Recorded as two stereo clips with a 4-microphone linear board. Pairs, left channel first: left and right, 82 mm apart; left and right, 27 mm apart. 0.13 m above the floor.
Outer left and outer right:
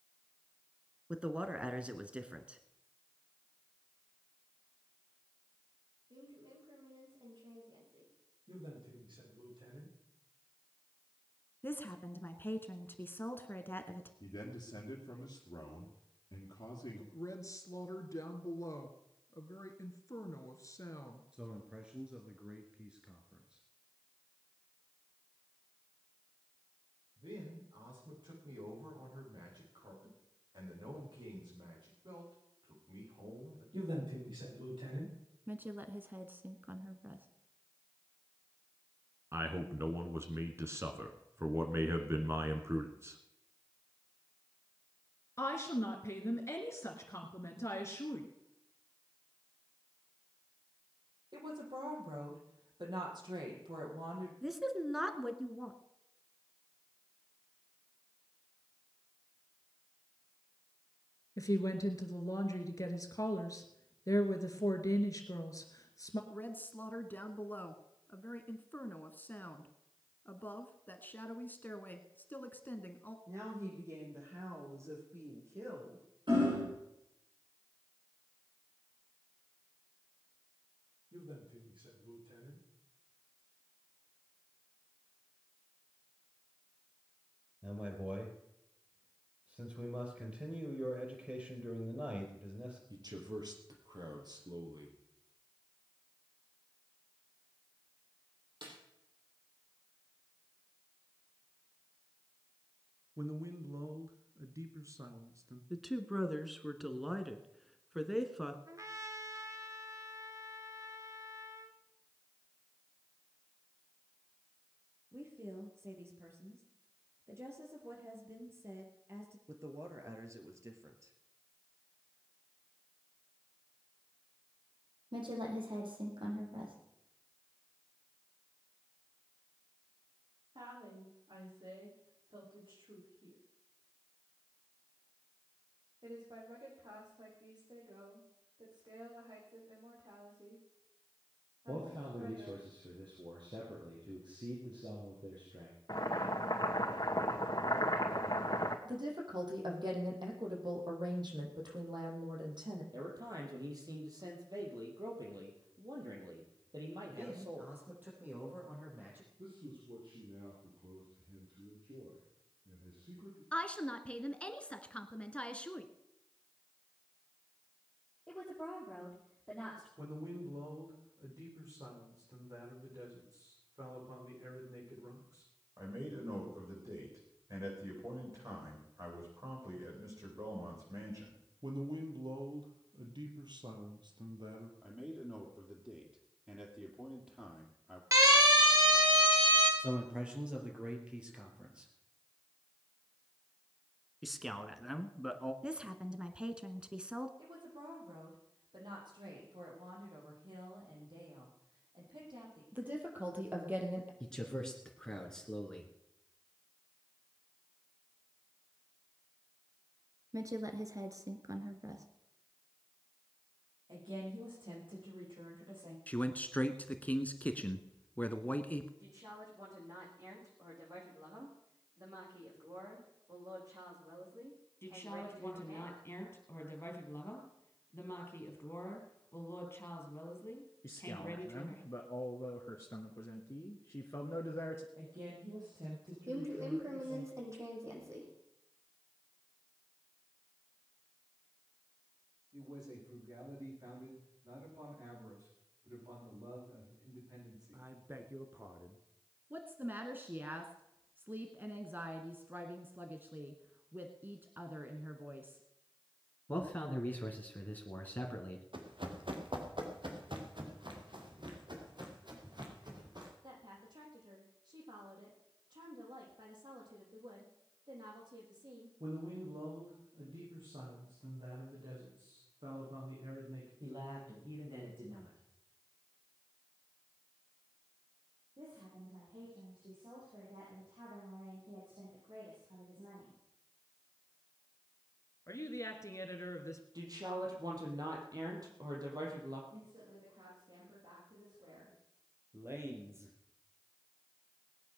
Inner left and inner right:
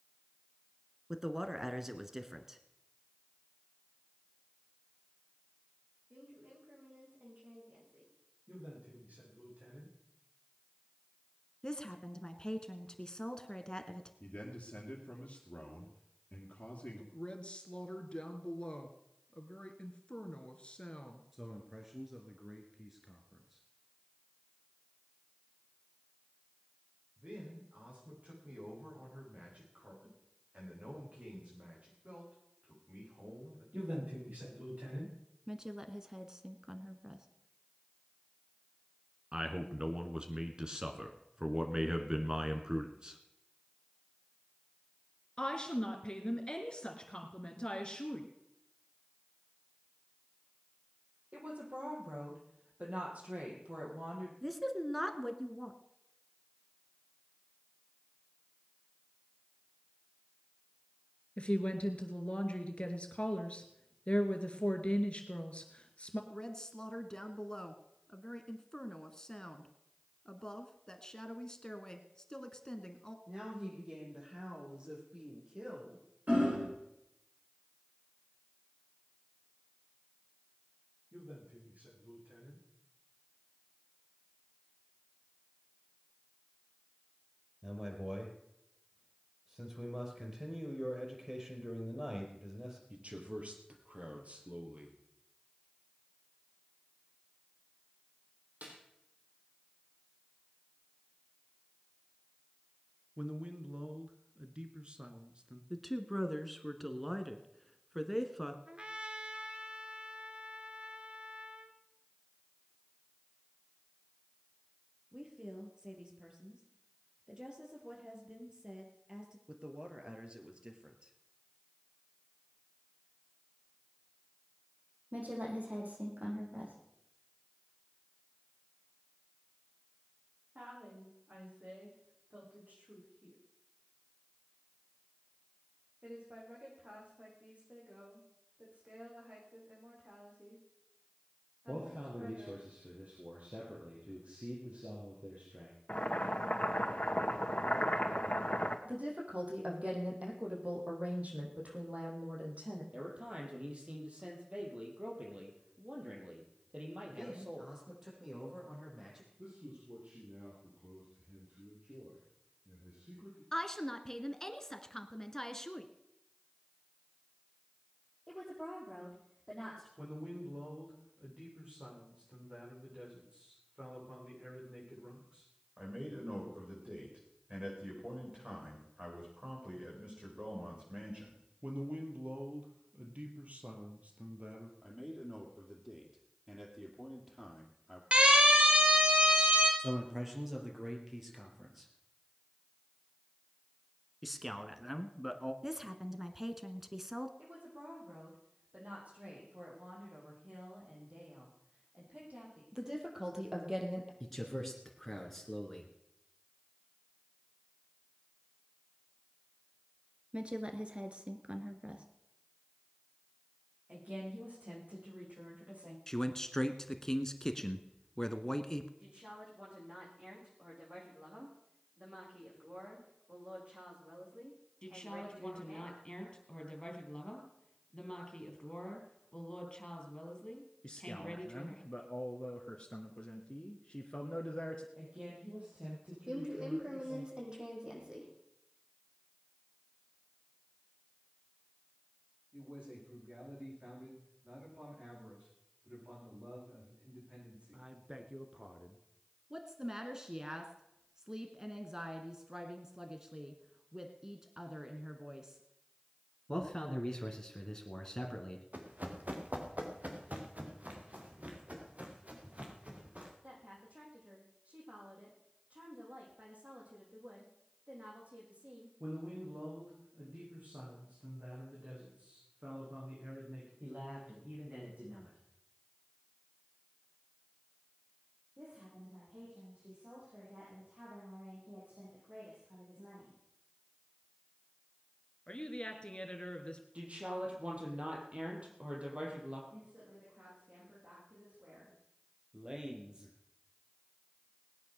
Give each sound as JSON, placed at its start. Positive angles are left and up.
{"t": 1.1, "sound": "a man speaking", "side_deg": -15, "distance_m": 1.4}
{"t": 6.1, "sound": "a woman speaking", "side_deg": -80, "distance_m": 10.0}
{"t": 8.5, "sound": "a man speaking", "side_deg": -75, "distance_m": 7.5}
{"t": 11.6, "sound": "a woman speaking", "side_deg": 25, "distance_m": 1.3}
{"t": 14.2, "sound": "a man speaking", "side_deg": 45, "distance_m": 2.5}
{"t": 17.1, "sound": "a woman speaking", "side_deg": 40, "distance_m": 2.0}
{"t": 21.3, "sound": "a man speaking", "side_deg": -10, "distance_m": 1.7}
{"t": 27.2, "sound": "a man speaking", "side_deg": -65, "distance_m": 9.0}
{"t": 33.7, "sound": "a man speaking", "side_deg": -80, "distance_m": 9.5}
{"t": 35.5, "sound": "a woman speaking", "side_deg": -25, "distance_m": 1.2}
{"t": 39.3, "sound": "a man speaking", "side_deg": -30, "distance_m": 1.5}
{"t": 45.4, "sound": "a woman speaking", "side_deg": 35, "distance_m": 1.8}
{"t": 51.3, "sound": "a woman speaking", "side_deg": -65, "distance_m": 5.0}
{"t": 54.4, "sound": "a woman speaking", "side_deg": -5, "distance_m": 1.3}
{"t": 61.4, "sound": "a woman speaking", "side_deg": 45, "distance_m": 2.0}
{"t": 66.3, "sound": "a woman speaking", "side_deg": 25, "distance_m": 1.4}
{"t": 73.3, "sound": "a woman speaking", "side_deg": -35, "distance_m": 6.0}
{"t": 76.3, "sound": "hammering", "side_deg": -75, "distance_m": 7.5}
{"t": 81.1, "sound": "a man speaking", "side_deg": -80, "distance_m": 7.0}
{"t": 87.6, "sound": "a man speaking", "side_deg": -20, "distance_m": 3.0}
{"t": 92.9, "sound": "a man speaking", "side_deg": -55, "distance_m": 3.5}
{"t": 98.6, "sound": "a snare drum", "side_deg": -70, "distance_m": 5.0}
{"t": 103.2, "sound": "a man speaking", "side_deg": -40, "distance_m": 1.4}
{"t": 105.7, "sound": "a woman speaking", "side_deg": 0, "distance_m": 1.3}
{"t": 108.7, "sound": "a trumpet", "side_deg": -40, "distance_m": 1.1}
{"t": 115.1, "sound": "a woman speaking", "side_deg": -30, "distance_m": 3.5}
{"t": 119.5, "sound": "a man speaking", "side_deg": -35, "distance_m": 2.0}
{"t": 125.1, "sound": "a woman speaking", "side_deg": -80, "distance_m": 5.0}
{"t": 130.6, "sound": "a woman speaking", "side_deg": -80, "distance_m": 9.0}
{"t": 136.0, "sound": "a woman speaking", "side_deg": -60, "distance_m": 7.5}
{"t": 141.7, "sound": "a man speaking", "side_deg": -60, "distance_m": 4.0}
{"t": 145.9, "sound": "boiling", "side_deg": 55, "distance_m": 2.0}
{"t": 148.8, "sound": "a woman speaking", "side_deg": -65, "distance_m": 4.5}
{"t": 152.9, "sound": "a man speaking", "side_deg": -50, "distance_m": 4.5}
{"t": 157.1, "sound": "a man speaking", "side_deg": -25, "distance_m": 6.0}
{"t": 159.4, "sound": "a man speaking", "side_deg": -70, "distance_m": 5.0}
{"t": 163.5, "sound": "a woman speaking", "side_deg": 15, "distance_m": 1.3}
{"t": 168.3, "sound": "a woman speaking", "side_deg": 10, "distance_m": 4.5}
{"t": 170.0, "sound": "a man speaking", "side_deg": -45, "distance_m": 8.5}
{"t": 175.8, "sound": "a man speaking", "side_deg": -45, "distance_m": 8.5}
{"t": 181.6, "sound": "a man speaking", "side_deg": -65, "distance_m": 3.0}
{"t": 184.8, "sound": "a man speaking", "side_deg": -10, "distance_m": 2.5}
{"t": 188.1, "sound": "a siren", "side_deg": -40, "distance_m": 3.0}
{"t": 189.8, "sound": "a man speaking", "side_deg": -15, "distance_m": 3.5}
{"t": 194.2, "sound": "a man speaking", "side_deg": 0, "distance_m": 1.3}
{"t": 195.6, "sound": "a woman speaking", "side_deg": -10, "distance_m": 1.2}
{"t": 197.4, "sound": "a woman speaking", "side_deg": -65, "distance_m": 6.5}
{"t": 202.7, "sound": "a woman speaking", "side_deg": -20, "distance_m": 3.5}
{"t": 204.2, "sound": "a man speaking", "side_deg": 10, "distance_m": 2.0}
{"t": 210.3, "sound": "a woman speaking", "side_deg": -40, "distance_m": 1.7}
{"t": 213.9, "sound": "a woman speaking", "side_deg": -80, "distance_m": 9.5}
{"t": 216.1, "sound": "a man speaking", "side_deg": 20, "distance_m": 1.2}
{"t": 219.0, "sound": "a woman speaking", "side_deg": -45, "distance_m": 8.0}
{"t": 224.8, "sound": "a woman speaking", "side_deg": 30, "distance_m": 3.5}
{"t": 230.8, "sound": "a man speaking", "side_deg": 35, "distance_m": 1.7}
{"t": 234.9, "sound": "a woman speaking", "side_deg": -60, "distance_m": 4.5}
{"t": 236.3, "sound": "a woman speaking", "side_deg": -35, "distance_m": 5.5}
{"t": 242.5, "sound": "a man speaking", "side_deg": -50, "distance_m": 8.5}
{"t": 247.7, "sound": "a man speaking", "side_deg": -30, "distance_m": 1.8}
{"t": 249.5, "sound": "a woman speaking", "side_deg": -25, "distance_m": 1.4}
{"t": 256.5, "sound": "a man speaking", "side_deg": 20, "distance_m": 1.6}
{"t": 258.7, "sound": "running footsteps", "side_deg": -85, "distance_m": 3.0}
{"t": 263.4, "sound": "a woman speaking", "side_deg": -65, "distance_m": 6.5}
{"t": 269.0, "sound": "a man speaking", "side_deg": -80, "distance_m": 7.5}
{"t": 273.8, "sound": "a man speaking", "side_deg": -80, "distance_m": 10.0}
{"t": 278.6, "sound": "a woman speaking", "side_deg": -75, "distance_m": 6.5}
{"t": 285.5, "sound": "a woman speaking", "side_deg": 40, "distance_m": 1.9}
{"t": 286.9, "sound": "a woman speaking", "side_deg": -50, "distance_m": 3.5}
{"t": 289.7, "sound": "a woman speaking", "side_deg": -75, "distance_m": 10.0}
{"t": 292.5, "sound": "a man speaking", "side_deg": -30, "distance_m": 4.0}